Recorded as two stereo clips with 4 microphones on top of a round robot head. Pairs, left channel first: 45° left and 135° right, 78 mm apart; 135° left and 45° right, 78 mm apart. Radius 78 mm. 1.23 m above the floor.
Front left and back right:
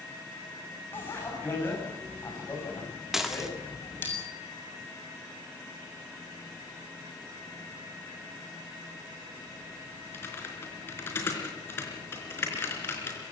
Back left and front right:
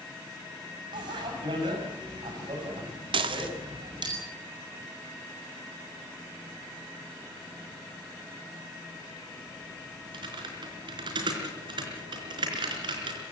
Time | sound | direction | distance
0.9 | a bicycle bell | 20° right | 7 m
3.1 | dishes clattering | 50° right | 1.7 m
10.1 | typing on a keyboard | 20° right | 4 m